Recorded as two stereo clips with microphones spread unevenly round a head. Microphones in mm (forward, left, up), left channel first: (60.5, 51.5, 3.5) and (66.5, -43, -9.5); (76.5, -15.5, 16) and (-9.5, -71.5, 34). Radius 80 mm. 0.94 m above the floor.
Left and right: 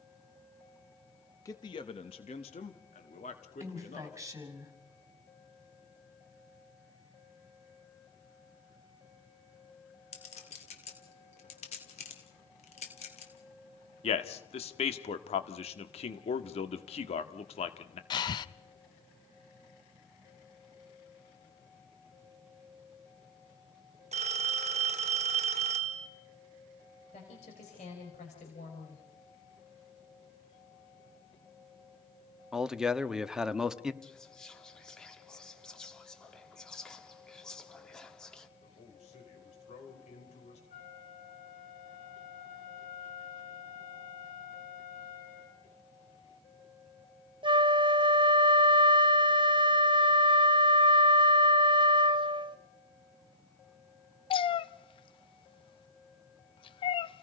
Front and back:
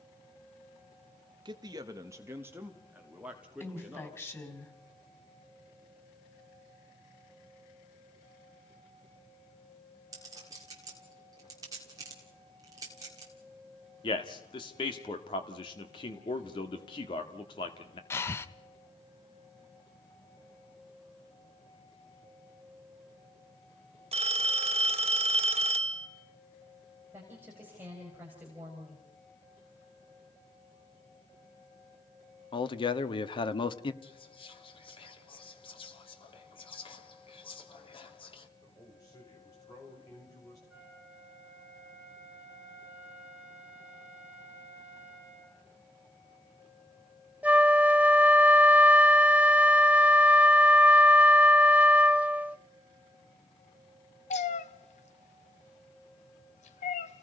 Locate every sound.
1.4 s a man speaking: 160° left, 0.9 m; by 4.2 s 125° left, 2.5 m
3.6 s a woman speaking: 30° right, 5 m
10.1 s a clink: 145° left, 2 m
14.0 s a man speaking: 85° left, 1.7 m
18.1 s breathing: 70° left, 0.8 m
24.1 s a phone ringing: 130° right, 1.4 m
27.1 s a woman speaking: 135° left, 5 m
32.5 s a man speaking: 5° right, 1.3 m
34.0 s whispering: 10° left, 2.5 m
38.6 s a man speaking: 100° left, 5 m
40.7 s a flute: 125° left, 3.5 m
47.4 s a flute: 65° right, 0.6 m
54.3 s a cat meowing: 65° left, 0.7 m